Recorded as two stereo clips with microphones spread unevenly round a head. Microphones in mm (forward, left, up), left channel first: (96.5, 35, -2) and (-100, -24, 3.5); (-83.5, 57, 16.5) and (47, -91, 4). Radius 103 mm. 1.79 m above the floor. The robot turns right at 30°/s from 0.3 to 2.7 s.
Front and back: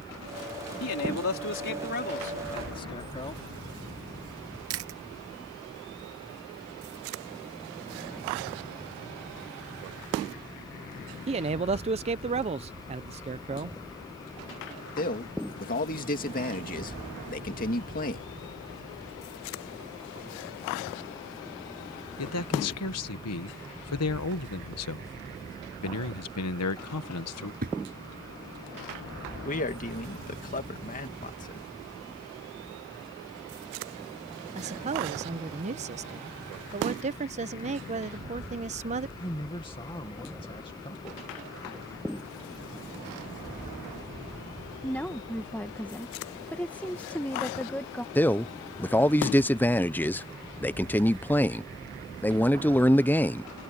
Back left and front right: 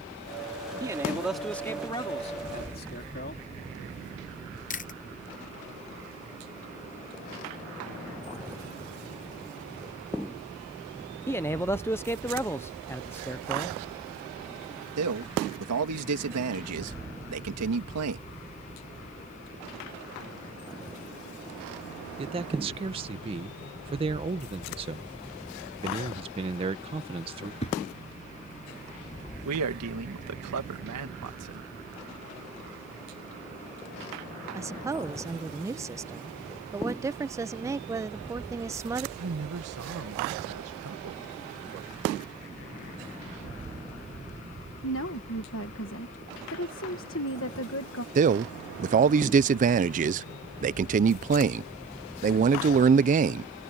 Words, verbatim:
He enabled us to escape the rebels. Scarecrow. He enabled us to escape the rebels, added the Scarecrow. Still, with all these disadvantages, they continued playing. Yet that can scarcely be, for they are older than himself. Vanille has been in their confidence through. We are dealing with a clever man, Watson. I suppose under the new system. But what difference does it make whether the poor thing is smothered? I never saw him. No, replied Cousin. But it seems to me that the good God. Still, with all these disadvantages, they continued playing. They wanted to learn the game.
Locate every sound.
0.8 s a man speaking: 25° left; by 3.5 s 85° left
4.7 s chewing: straight behind
11.3 s a man speaking: 170° right
15.0 s a man speaking: 35° right
22.2 s a man speaking: 20° left
27.6 s a thud: 175° left
29.4 s a man speaking: 35° right
34.5 s a woman speaking: 120° right
39.2 s a man speaking: 50° right
44.8 s a woman speaking: 100° left
48.1 s a man speaking: 60° right